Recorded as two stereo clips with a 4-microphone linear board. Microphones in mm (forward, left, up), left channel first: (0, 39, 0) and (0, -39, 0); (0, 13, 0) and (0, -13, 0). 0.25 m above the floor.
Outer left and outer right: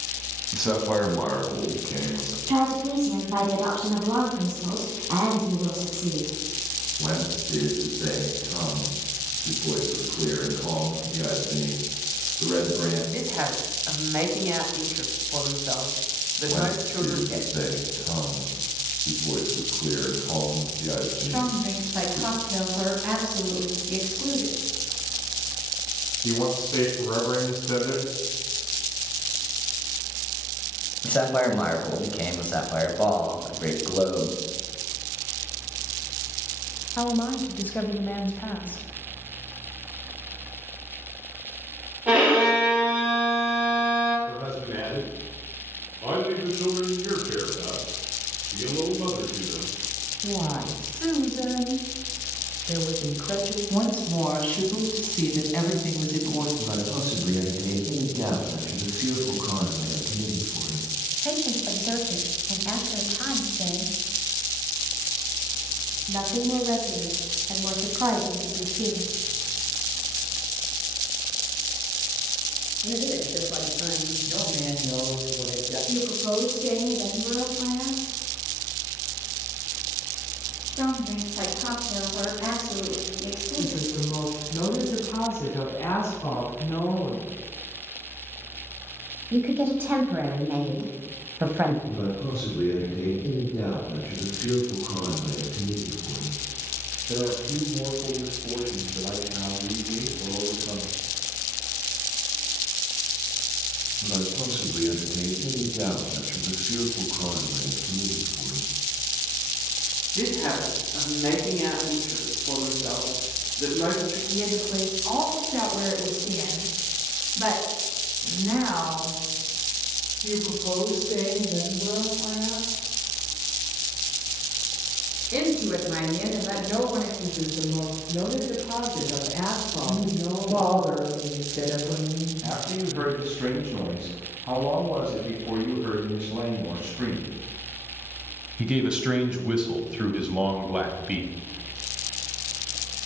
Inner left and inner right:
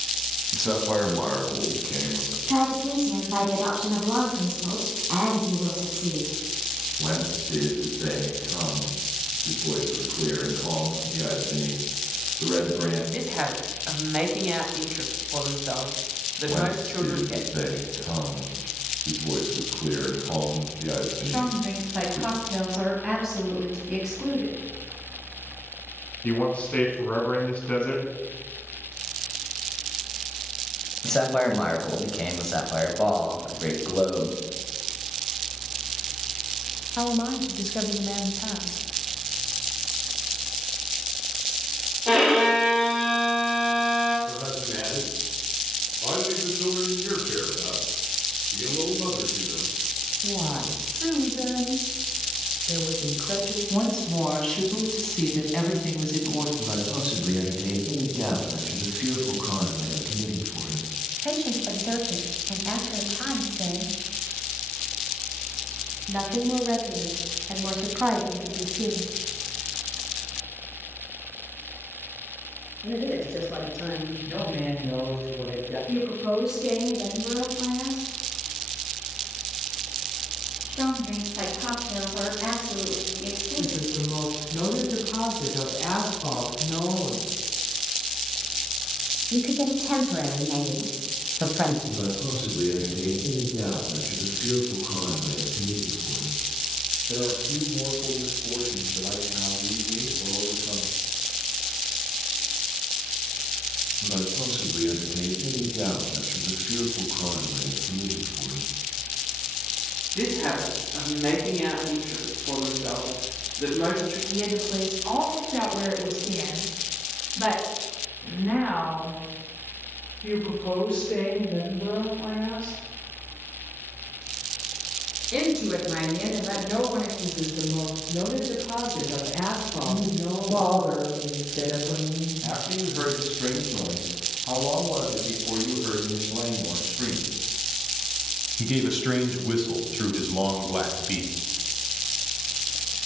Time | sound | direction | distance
0.5 | a man speaking | 10° right (ahead or behind) | 1.8 m
2.5 | a woman speaking | 45° right (ahead or behind) | 1.9 m
7.0 | a man speaking | 5° right (ahead or behind) | 4 m
13.1 | a woman speaking | 30° right (ahead or behind) | 1.2 m
16.5 | a man speaking | 30° left (ahead or behind) | 1.2 m
21.2 | a woman speaking | 20° right (ahead or behind) | 2.0 m
26.2 | a man speaking | 55° left (ahead or behind) | 2 m
31.0 | a man speaking | 20° left (ahead or behind) | 1.3 m
37.0 | a woman speaking | 25° left (ahead or behind) | 1.0 m
42.1 | a violin | 15° right (ahead or behind) | 4 m
44.3 | a man speaking | 35° right (ahead or behind) | 4 m
50.2 | a woman speaking | 15° left (ahead or behind) | 1.3 m
53.7 | a woman speaking | 20° left (ahead or behind) | 1.9 m
56.6 | a man speaking | 40° right (ahead or behind) | 2.0 m
61.2 | a woman speaking | centre (ahead or behind) | 1.5 m
66.1 | a woman speaking | 40° right (ahead or behind) | 1.6 m
72.8 | a man speaking | 5° right (ahead or behind) | 4 m
74.2 | a man speaking | 10° right (ahead or behind) | 4 m
75.9 | a woman speaking | 20° right (ahead or behind) | 2.5 m
80.7 | a woman speaking | 55° right (ahead or behind) | 5 m
83.6 | a woman speaking | 35° left (ahead or behind) | 3 m
89.3 | a woman speaking | 25° right (ahead or behind) | 1.1 m
91.9 | a man speaking | 35° left (ahead or behind) | 3.5 m
97.1 | a man speaking | 30° right (ahead or behind) | 1.3 m
104.0 | a man speaking | 15° right (ahead or behind) | 1.5 m
110.2 | a woman speaking | 35° left (ahead or behind) | 4 m
114.3 | a woman speaking | 20° right (ahead or behind) | 4 m
120.2 | a woman speaking | 45° left (ahead or behind) | 4.5 m
125.3 | a woman speaking | 20° right (ahead or behind) | 3 m
127.2 | a woman speaking | 10° left (ahead or behind) | 4 m
129.8 | a woman speaking | 5° left (ahead or behind) | 3.5 m
132.4 | a man speaking | 25° right (ahead or behind) | 1.8 m
138.6 | a man speaking | 10° right (ahead or behind) | 1.1 m